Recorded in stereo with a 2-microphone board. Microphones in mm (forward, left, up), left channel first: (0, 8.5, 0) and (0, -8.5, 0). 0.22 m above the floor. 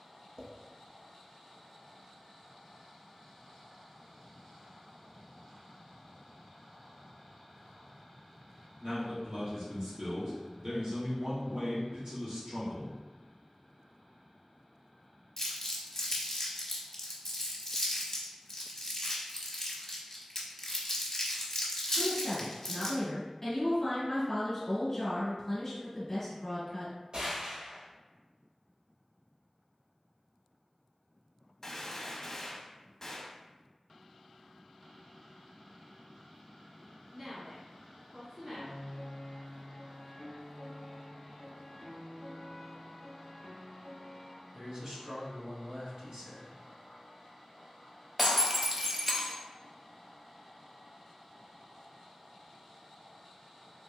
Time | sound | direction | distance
0.4 | a drawer | 35° right (ahead or behind) | 0.6 m
8.8 | a man speaking | 50° right (ahead or behind) | 1.9 m
15.4 | crumpling | 35° left (ahead or behind) | 0.9 m
22.0 | a woman speaking | 20° left (ahead or behind) | 1.5 m
27.1 | a gunshot | 80° right | 1.4 m
31.6 | a gunshot | 35° left (ahead or behind) | 0.5 m
37.1 | a woman speaking | 50° right (ahead or behind) | 2.0 m
38.5 | a piano | 15° left (ahead or behind) | 0.9 m
44.5 | a man speaking | 40° right (ahead or behind) | 1.4 m
48.2 | breaking glass | 10° right (ahead or behind) | 0.6 m